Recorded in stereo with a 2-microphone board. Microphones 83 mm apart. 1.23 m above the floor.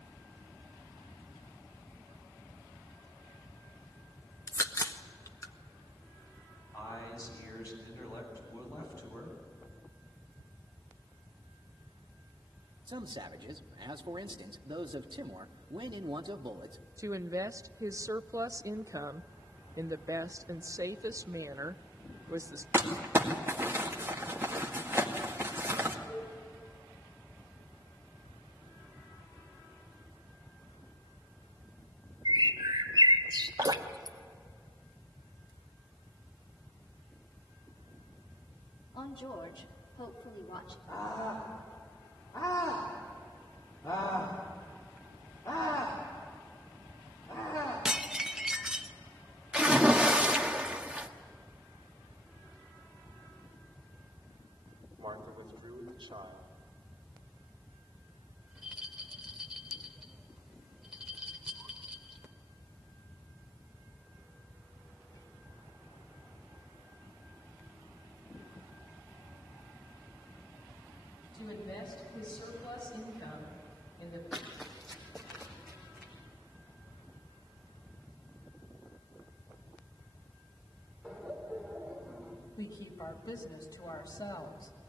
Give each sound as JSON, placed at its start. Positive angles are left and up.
{"t": 4.5, "sound": "a crack", "side_deg": 35, "distance_m": 1.1}
{"t": 6.7, "sound": "a man speaking", "side_deg": 45, "distance_m": 8.5}
{"t": 12.9, "sound": "a man speaking", "side_deg": -65, "distance_m": 0.9}
{"t": 17.0, "sound": "a woman speaking", "side_deg": -40, "distance_m": 0.5}
{"t": 22.7, "sound": "crumpling", "side_deg": -25, "distance_m": 2.0}
{"t": 26.1, "sound": "a cowbell", "side_deg": 30, "distance_m": 9.0}
{"t": 32.2, "sound": "a bird", "side_deg": -65, "distance_m": 1.8}
{"t": 33.6, "sound": "dripping", "side_deg": -50, "distance_m": 1.6}
{"t": 38.9, "sound": "a woman speaking", "side_deg": 65, "distance_m": 2.0}
{"t": 40.9, "sound": "a scream", "side_deg": 45, "distance_m": 3.0}
{"t": 47.9, "sound": "dishes clattering", "side_deg": -10, "distance_m": 0.9}
{"t": 49.5, "sound": "a splash", "side_deg": -15, "distance_m": 1.4}
{"t": 55.0, "sound": "a man speaking", "side_deg": -85, "distance_m": 2.5}
{"t": 58.5, "sound": "a rattle", "side_deg": -10, "distance_m": 2.0}
{"t": 65.1, "sound": "whispering", "side_deg": 85, "distance_m": 4.5}
{"t": 71.3, "sound": "a woman speaking", "side_deg": 60, "distance_m": 8.0}
{"t": 74.3, "sound": "running footsteps", "side_deg": 5, "distance_m": 3.0}
{"t": 81.0, "sound": "laughter", "side_deg": 5, "distance_m": 5.0}
{"t": 82.6, "sound": "a woman speaking", "side_deg": 55, "distance_m": 2.5}